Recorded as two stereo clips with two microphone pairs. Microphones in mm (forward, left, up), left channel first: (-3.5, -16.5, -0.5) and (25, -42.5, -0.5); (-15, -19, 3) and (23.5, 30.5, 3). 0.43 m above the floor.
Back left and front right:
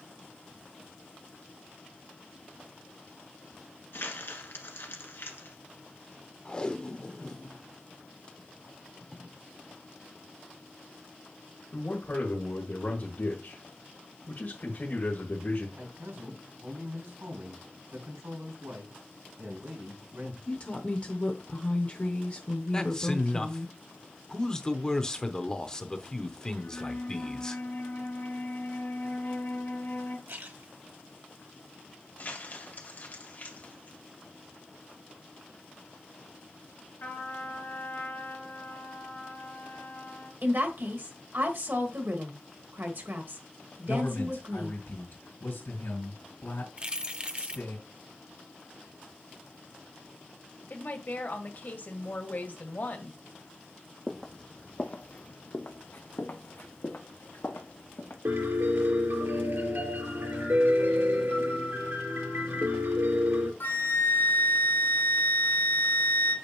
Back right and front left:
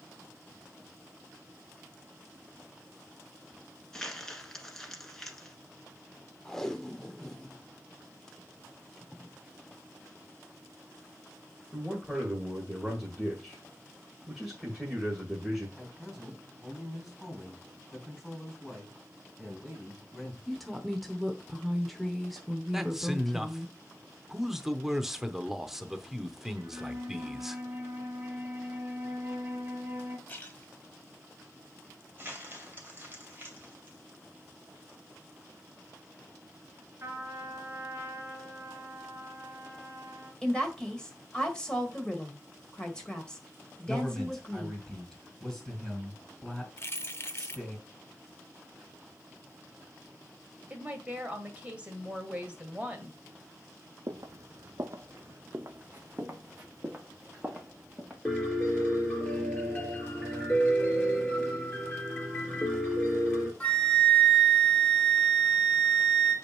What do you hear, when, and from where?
3.9 s crumpling: 150° left, 1.4 m
6.5 s tape being pulled: 160° left, 0.8 m
11.7 s a man speaking: 140° left, 2.0 m
15.8 s a man speaking: 40° right, 4.5 m
20.5 s a woman speaking: 145° left, 0.9 m
22.7 s a man speaking: 125° left, 0.8 m
26.6 s a flute: 110° left, 3 m
30.3 s a splash: 65° right, 1.4 m
32.2 s crumpling: 105° left, 2.5 m
37.0 s a trumpet: 105° left, 2.5 m
40.4 s a woman speaking: 50° right, 2.0 m
43.9 s a man speaking: 150° left, 3.5 m
46.8 s keys jangling: 100° right, 0.6 m
50.7 s a woman speaking: 115° left, 1.9 m
54.1 s footsteps: 45° left, 0.7 m; by 58.1 s 125° left, 2.5 m
58.2 s a piano: 55° right, 4.5 m
63.6 s a flute: 160° left, 2.5 m